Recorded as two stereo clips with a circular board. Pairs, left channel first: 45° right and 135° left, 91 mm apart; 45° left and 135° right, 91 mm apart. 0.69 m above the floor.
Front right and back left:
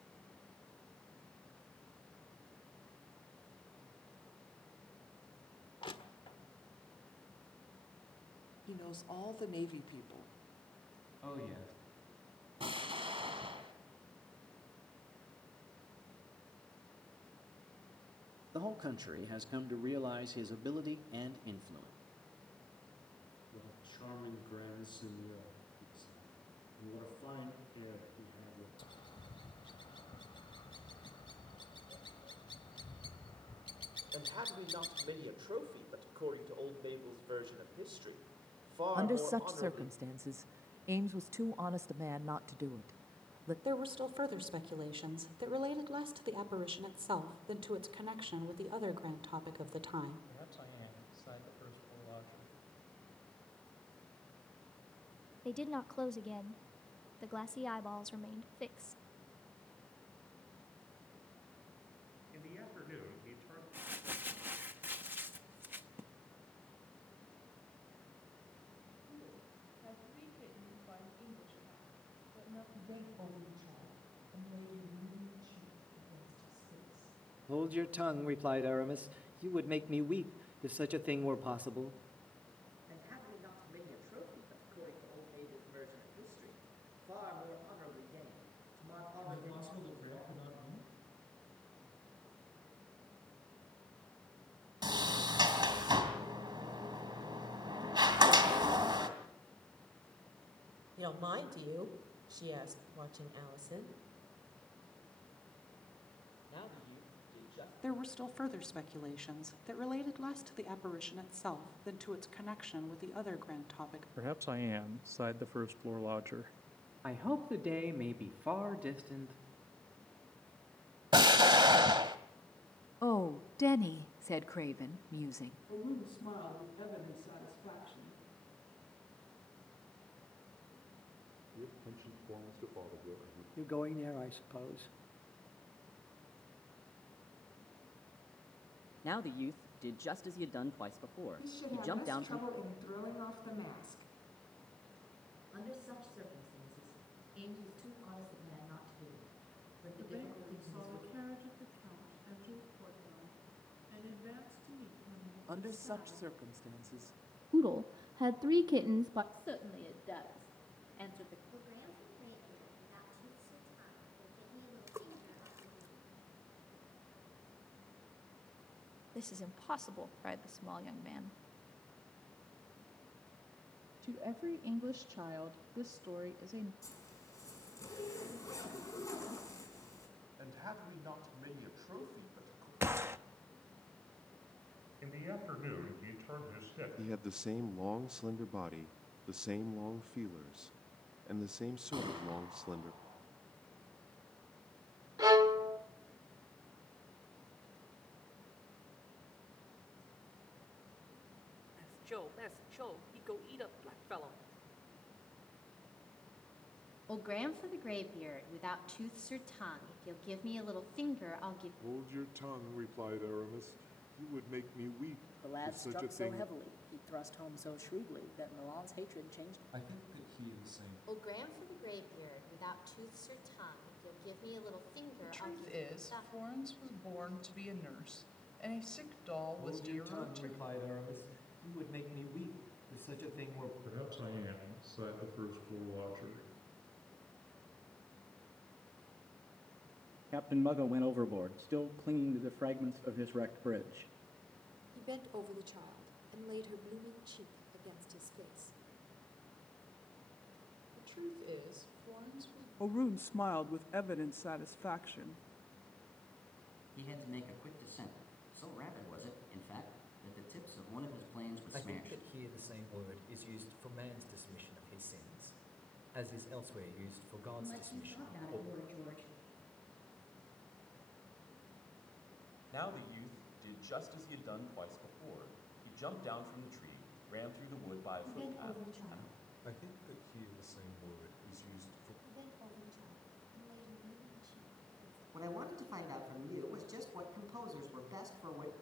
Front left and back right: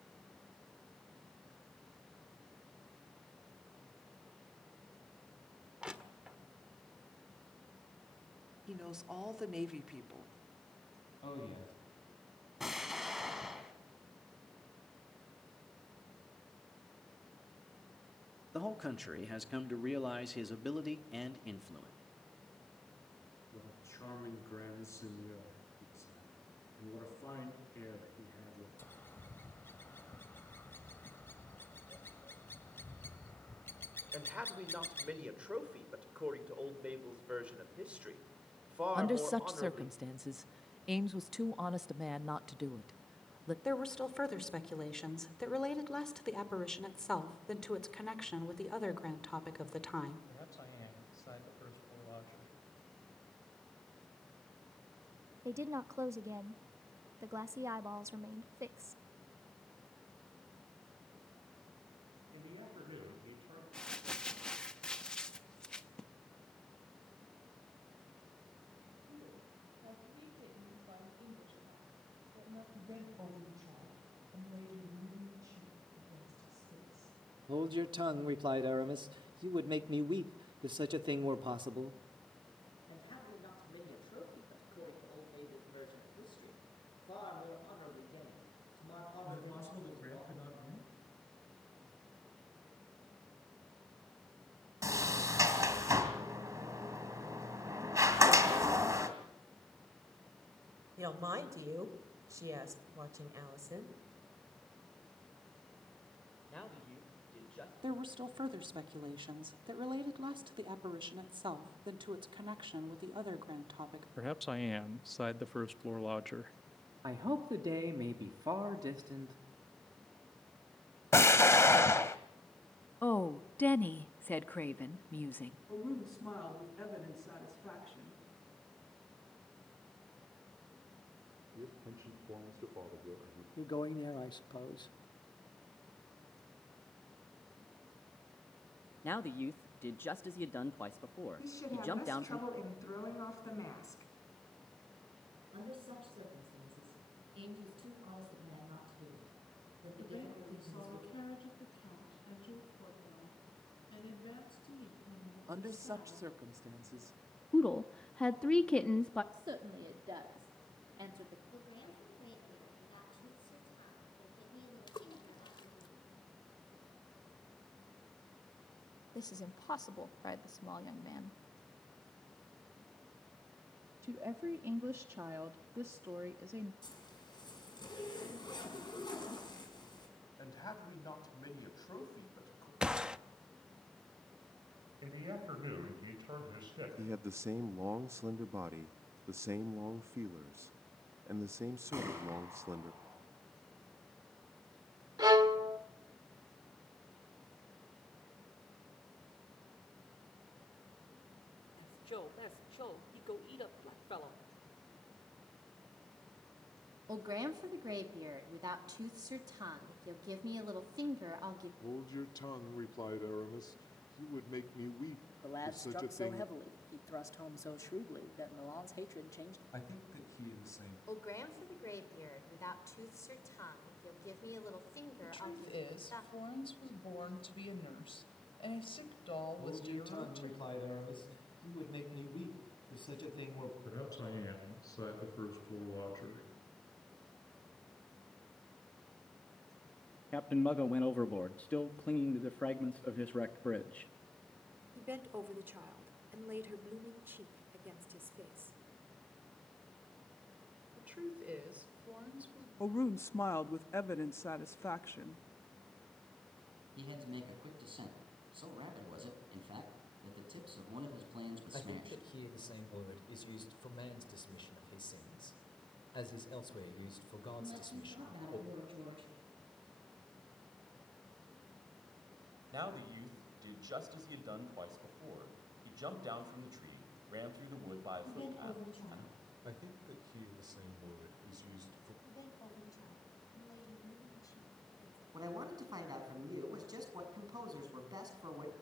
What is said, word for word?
He knows all the Navy people. Oh, yeah. The whole country has come to realize his ability and influence. What a charming grand seigneur he is, and what a fine air he has of And had we not many a trophy, but according to old Mabel's version of history, far Under more such honorably... circumstances, Ames was too honest a man not to do it. Let there were still further speculations that related less to the apparition itself than to its connection with the other grand topic of the time. Perhaps I am, sighed the first floor watcher. They did not close again. The glassy eyeballs remained fixed. In the afternoon, he turned... Hold your tongue, replied Aramis. You would make me weep if such a thing were possible. And have we not many a trophy that, according to old Mabel's version of history, far more honorably gained? To my honor, the gospel of Grail could not win? You don't mind, do you? She asked, watching Allison. Now the view is just... There were still further speculations that related less to the apparition itself than to its connection with the other grand topic. Perhaps I am, sighed the first floor lodger. I hope the day may be far distant. Oh, Denny, said Craven, musing. Balloon smiled with evident satisfaction. You have penchant for Mister Fothergill, are you? You're going there, I suppose. Now the youth did just as he had done twice before. He should he have jumped less down trouble from... in throwing off the mask. Under such circumstances, Ames was too honest a man not to do it. But the difficulties saw the carriage of the Count enter the courtyard and advanced to meet him. Under such circumstances, Poodle had three kittens, but certainly it does, answered the This is impossible, cried the small young man. To every English child, this story is a... And had we not many a trophy, but... In the afternoon, he turned his steps. He had the same long, slender body, the same long feelers, and the same sort of long, slender... Old Grandfather Greybeard, without tooths or tongue, if you'll give me a little finger, I'll give... Hold your tongue, replied Aramis. You would make me weep. The lad struck so heavily, he thrust home so shrewdly, that Milan's hatred changed. I think that he is saying... Old Grandfather Greybeard, without tooths or tongue, if you'll give me a little finger, I'll give you... The truth is, Florence was born to be a nurse, and a sick doll was dearer to... Hold your tongue, replied Aramis. You would make me weep if such a thing were... Perhaps I am, sighed the first floor watcher. Captain Muggle went overboard, still clinging to the fragments of his wrecked bridge. He bent over the child and laid her blooming cheek against his face. The truth is, Florence was... O'Roon smiled with evident satisfaction. He had to make a quick descent. So rapid was it, in fact, that the tips of one of his planes was smashed. I think that here the same word is used for man's dismission of his sins, as is elsewhere used for God's dismission. Now the youth did just as he had done twice before. He jumped down from the tree, ran through the wood by a footpath. I think that here the same word is used for... He bent over the child and laid her blooming cheek. What I wanted to find out from you was just what composers were best for what...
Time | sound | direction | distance
5.8 | crushing | 55° right | 1.6 m
8.7 | a woman speaking | 50° right | 1.4 m
11.2 | a man speaking | 35° left | 5.5 m
12.6 | an explosion | 140° left | 2.5 m
18.5 | a man speaking | 135° left | 1.5 m
23.5 | a man speaking | 15° right | 8.5 m
28.8 | a bird | 20° right | 1.2 m
34.1 | a man speaking | 150° left | 3 m
39.0 | a woman speaking | 140° left | 0.5 m
43.6 | a woman speaking | 130° left | 1.8 m
50.3 | a man speaking | 5° right | 4.5 m
55.5 | a woman speaking | 120° right | 0.6 m
62.3 | a man speaking | 140° right | 8.5 m
63.7 | crumpling | 115° left | 1.1 m
69.1 | a woman speaking | 130° right | 3.5 m
72.7 | a woman speaking | 175° left | 4 m
77.5 | a man speaking | 155° right | 1.2 m
82.9 | a man speaking | 75° left | 9.5 m
89.2 | a man speaking | 15° right | 9.5 m
94.8 | a sliding door | 170° left | 2.5 m
101.0 | a woman speaking | 170° left | 2.5 m
106.5 | a man speaking | 35° right | 2 m
107.8 | a woman speaking | 125° right | 1.5 m
114.2 | a man speaking | 135° left | 0.5 m
117.0 | a man speaking | 155° right | 1.4 m
121.1 | an explosion | 105° left | 1.3 m
123.0 | a woman speaking | 15° right | 0.9 m
125.7 | a woman speaking | 35° right | 7 m
131.6 | a man speaking | straight behind | 2.5 m
133.6 | a man speaking | 25° left | 1.0 m
139.0 | a man speaking | 5° right | 0.6 m
141.4 | a woman speaking | 10° right | 6 m
145.5 | a woman speaking | 145° right | 9.5 m
150.0 | a woman speaking | 70° left | 9 m
155.5 | a woman speaking | straight behind | 1.1 m
157.5 | a woman speaking | 120° left | 0.7 m
159.3 | a woman speaking | 110° right | 1.4 m
161.5 | a woman speaking | 75° left | 8 m
164.9 | a splash | 80° left | 1.6 m
169.2 | a woman speaking | 35° left | 0.9 m
174.0 | a woman speaking | 175° left | 0.9 m
176.8 | a zipper | 5° left | 7 m
180.4 | a man speaking | 90° left | 4 m
182.8 | a gunshot | 155° left | 0.8 m
185.0 | a man speaking | 165° right | 4 m
187.0 | a man speaking | 150° right | 0.5 m
191.9 | a gunshot | 165° left | 6 m
195.2 | a violin | straight behind | 0.9 m
201.8 | a man speaking | 45° left | 1.6 m
207.1 | a woman speaking | 120° right | 1.5 m
211.8 | a man speaking | 80° left | 1.5 m
215.4 | a man speaking | straight ahead | 1.6 m
219.7 | a man speaking | 100° left | 4 m
221.1 | a woman speaking | 10° right | 3 m
225.2 | a woman speaking | 35° left | 3 m
229.6 | a man speaking | 20° left | 5.5 m
233.8 | a man speaking | 95° left | 8 m
240.3 | a man speaking | 110° left | 0.9 m
244.9 | a woman speaking | 160° left | 1.8 m
251.0 | a woman speaking | 150° left | 2 m
252.8 | a woman speaking | 5° left | 0.8 m
257.0 | a man speaking | 115° right | 5 m
261.7 | a man speaking | 70° left | 3 m
267.6 | a woman speaking | 115° right | 9.5 m
272.7 | a man speaking | 95° right | 3.5 m
278.2 | a woman speaking | 45° left | 5.5 m
279.6 | a man speaking | 95° right | 2 m
282.2 | a woman speaking | 95° left | 5.5 m
285.3 | a man speaking | straight behind | 6 m